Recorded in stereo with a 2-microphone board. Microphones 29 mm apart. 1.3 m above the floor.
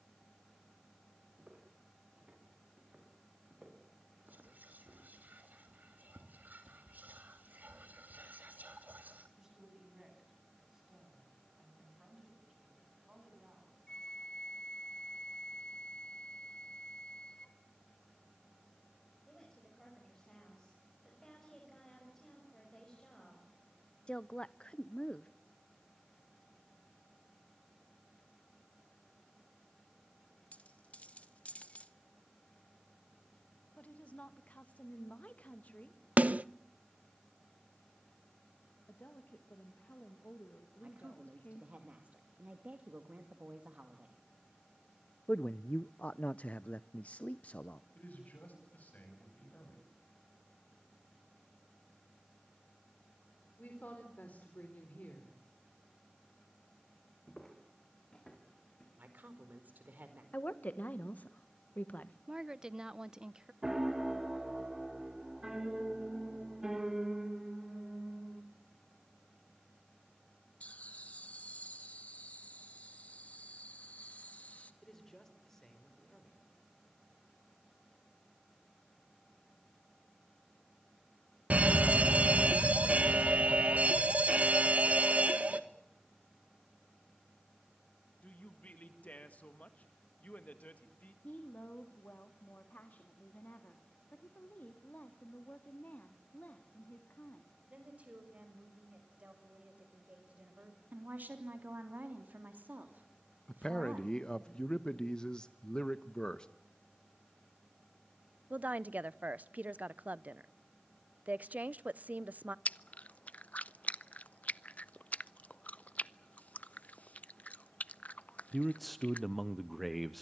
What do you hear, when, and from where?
1.4 s footsteps: 50° right (ahead or behind), 7.5 m; by 5.2 s 35° right (ahead or behind), 6 m
4.3 s whispering: 80° right, 3 m
9.4 s a woman speaking: 15° right (ahead or behind), 9.5 m
13.9 s a flute: 30° left (ahead or behind), 0.9 m
19.3 s a woman speaking: 15° left (ahead or behind), 5.5 m
24.1 s a woman speaking: 35° left (ahead or behind), 0.5 m
30.5 s a dropped coin: 50° left (ahead or behind), 1.3 m
33.8 s a woman speaking: 50° left (ahead or behind), 1.9 m
36.2 s a snare drum: 55° right (ahead or behind), 0.5 m
38.9 s a woman speaking: 80° left, 2 m
40.8 s a woman speaking: 50° right (ahead or behind), 2 m
45.3 s a man speaking: 55° left (ahead or behind), 0.5 m
48.0 s a man speaking: 65° left (ahead or behind), 9.5 m
53.6 s a woman speaking: 65° left (ahead or behind), 4 m
57.3 s footsteps: 10° left (ahead or behind), 5 m; by 58.9 s 20° left (ahead or behind), 5.5 m
59.0 s a woman speaking: 85° right, 4.5 m
60.3 s a woman speaking: 70° left (ahead or behind), 1.3 m
62.3 s a woman speaking: 20° right (ahead or behind), 0.8 m
63.6 s a piano: 15° right (ahead or behind), 1.9 m
70.6 s laughter: 60° left (ahead or behind), 2 m
74.8 s a man speaking: 10° left (ahead or behind), 4.5 m
81.5 s an alarm: 50° right (ahead or behind), 1.7 m
88.2 s a man speaking: 55° left (ahead or behind), 2 m
91.2 s a woman speaking: 80° left, 1.9 m
97.7 s a woman speaking: 55° right (ahead or behind), 5.5 m
100.9 s a woman speaking: 85° right, 3.5 m
103.5 s a man speaking: 25° left (ahead or behind), 0.9 m
108.5 s a woman speaking: 60° right (ahead or behind), 0.7 m
112.7 s chewing: 60° left (ahead or behind), 0.5 m
118.5 s a man speaking: 5° left (ahead or behind), 0.7 m